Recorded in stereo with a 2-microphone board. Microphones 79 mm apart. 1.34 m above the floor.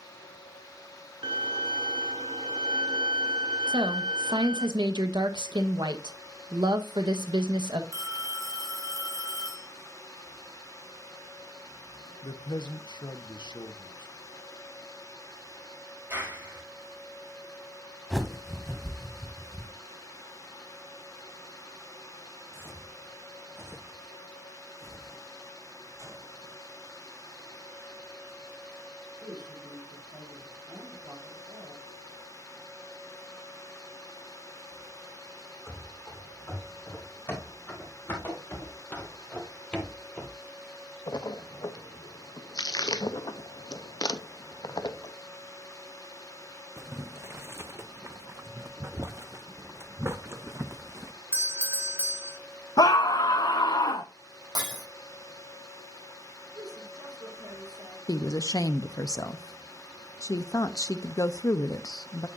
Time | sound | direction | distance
1.2 | a violin | 70° right (ahead or behind) | 1.0 m
3.7 | a woman speaking | 70° right (ahead or behind) | 1.1 m
7.9 | a phone ringing | 45° right (ahead or behind) | 4 m
12.2 | a man speaking | 75° left (ahead or behind) | 0.6 m
16.1 | a clap | 25° right (ahead or behind) | 5 m
18.1 | a bird | centre (ahead or behind) | 1.9 m
22.5 | footsteps | 30° right (ahead or behind) | 3.5 m
29.2 | a woman speaking | 55° right (ahead or behind) | 4.5 m
35.7 | running footsteps | 30° left (ahead or behind) | 4 m
41.1 | a splash | 60° left (ahead or behind) | 0.7 m
46.8 | boiling | 35° right (ahead or behind) | 0.6 m
51.3 | a doorbell | 35° right (ahead or behind) | 0.5 m
52.8 | a scream | 60° left (ahead or behind) | 0.5 m
54.5 | breaking glass | 65° right (ahead or behind) | 3.5 m
56.5 | a woman speaking | 55° right (ahead or behind) | 5 m
58.1 | a woman speaking | 50° left (ahead or behind) | 0.6 m